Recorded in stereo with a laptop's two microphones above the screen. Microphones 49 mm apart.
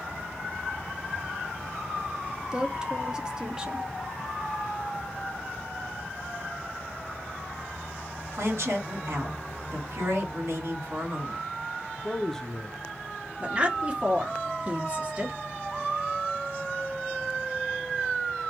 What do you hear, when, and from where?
2.5 s a woman speaking: 15° right (ahead or behind), 0.5 m
8.3 s a woman speaking: 70° right (ahead or behind), 1.8 m
12.0 s a man speaking: 10° left (ahead or behind), 0.5 m
13.4 s a woman speaking: 25° right (ahead or behind), 0.8 m